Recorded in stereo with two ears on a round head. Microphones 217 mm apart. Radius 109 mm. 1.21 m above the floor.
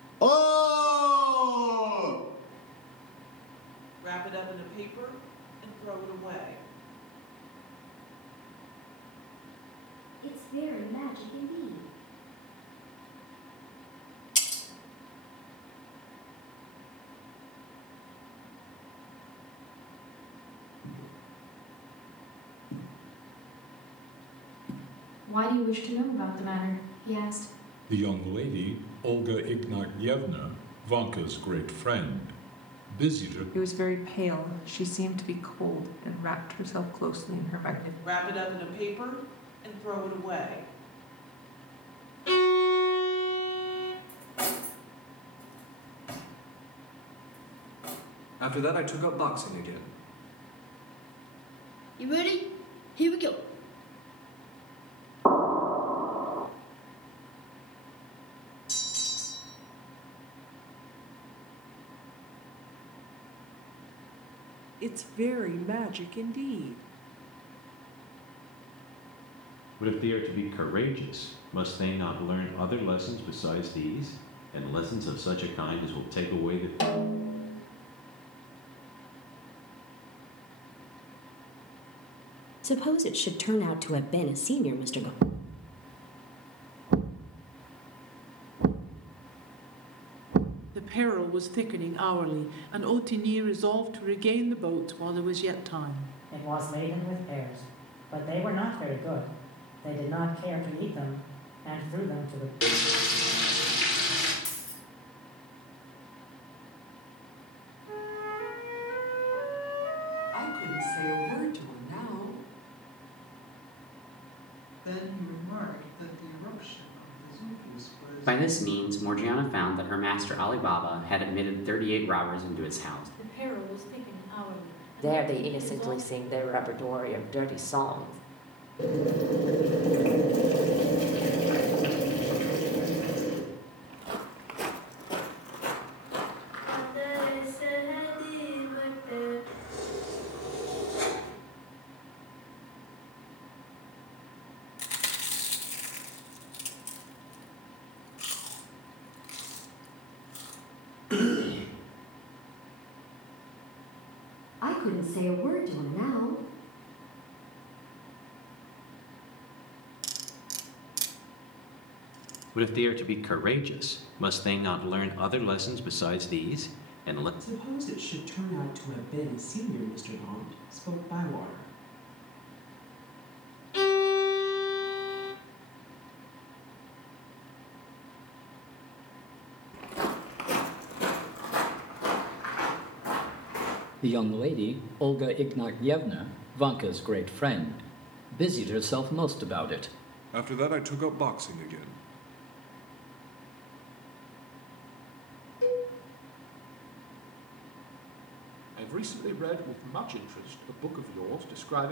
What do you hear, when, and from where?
0.2 s a shout: 25° left (ahead or behind), 0.6 m; by 2.2 s 75° left (ahead or behind), 2.5 m
4.0 s a woman speaking: 45° left (ahead or behind), 3 m
10.2 s a woman speaking: 80° left, 2.5 m
14.3 s breaking glass: 30° left (ahead or behind), 1.8 m
20.8 s footsteps: 65° left (ahead or behind), 4 m; by 24.9 s 15° right (ahead or behind), 1.2 m
25.3 s a woman speaking: 90° left, 5.5 m
27.9 s a man speaking: 40° right (ahead or behind), 1.0 m
33.5 s a woman speaking: 70° left (ahead or behind), 1.2 m
38.0 s a woman speaking: 25° left (ahead or behind), 4 m
42.3 s a violin: 55° left (ahead or behind), 1.4 m
44.1 s cutlery clinking: 10° left (ahead or behind), 1.6 m
48.4 s a man speaking: 55° left (ahead or behind), 1.6 m
52.0 s a child speaking: 40° left (ahead or behind), 1.3 m
55.2 s an explosion: 5° left (ahead or behind), 0.9 m
58.7 s a bell: 25° left (ahead or behind), 4.5 m
64.8 s a woman speaking: 30° right (ahead or behind), 0.6 m
69.8 s a man speaking: 65° left (ahead or behind), 0.8 m
76.8 s a snare drum: 45° left (ahead or behind), 1.6 m
82.6 s a woman speaking: 25° left (ahead or behind), 0.6 m
85.2 s a thud: 45° right (ahead or behind), 0.6 m
90.8 s a woman speaking: 50° right (ahead or behind), 0.7 m
96.3 s a man speaking: 15° left (ahead or behind), 2 m
102.6 s frying: 50° left (ahead or behind), 3 m
104.5 s a dropped coin: 65° left (ahead or behind), 5.5 m
107.8 s a flute: 80° left, 5.5 m
110.3 s a woman speaking: 55° left (ahead or behind), 2.5 m
114.8 s a woman speaking: 75° left (ahead or behind), 5 m
118.3 s a man speaking: 40° left (ahead or behind), 1.1 m
123.2 s a woman speaking: 90° left, 2.5 m
125.0 s a woman speaking: 15° left (ahead or behind), 1.4 m
128.8 s boiling: 30° left (ahead or behind), 2.5 m
133.8 s footsteps: 30° right (ahead or behind), 1.3 m; by 137.6 s 60° left (ahead or behind), 3 m
136.6 s singing: 70° left (ahead or behind), 5 m
139.5 s keys jangling: 55° left (ahead or behind), 4 m
144.8 s chewing: 30° left (ahead or behind), 1.0 m
151.1 s a cough: 5° left (ahead or behind), 1.6 m
154.6 s a woman speaking: 70° left (ahead or behind), 1.6 m
160.0 s cutlery clinking: 15° right (ahead or behind), 0.5 m
162.6 s a man speaking: 70° left (ahead or behind), 0.9 m
167.4 s a woman speaking: 25° left (ahead or behind), 4 m
173.7 s a violin: 50° left (ahead or behind), 0.8 m
179.7 s footsteps: centre (ahead or behind), 1.2 m; by 183.9 s 70° left (ahead or behind), 4.5 m
184.0 s a man speaking: 5° right (ahead or behind), 0.6 m
190.3 s a man speaking: 35° right (ahead or behind), 0.5 m
195.6 s a cowbell: 75° left (ahead or behind), 5.5 m
198.8 s a man speaking: 55° right (ahead or behind), 0.7 m